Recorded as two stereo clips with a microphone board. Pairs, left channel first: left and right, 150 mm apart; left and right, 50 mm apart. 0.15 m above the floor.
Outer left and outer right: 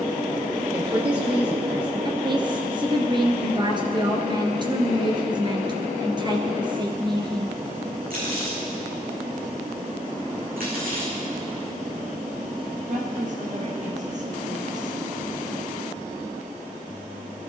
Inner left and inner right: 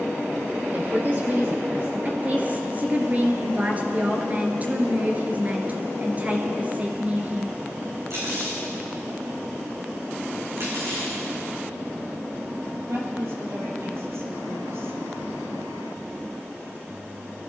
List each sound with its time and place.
0.7 s a woman speaking: 40° right (ahead or behind), 6 m
2.0 s a woman speaking: 30° right (ahead or behind), 2.5 m
8.1 s cutlery clinking: 75° right (ahead or behind), 6 m
12.9 s a woman speaking: 60° right (ahead or behind), 4 m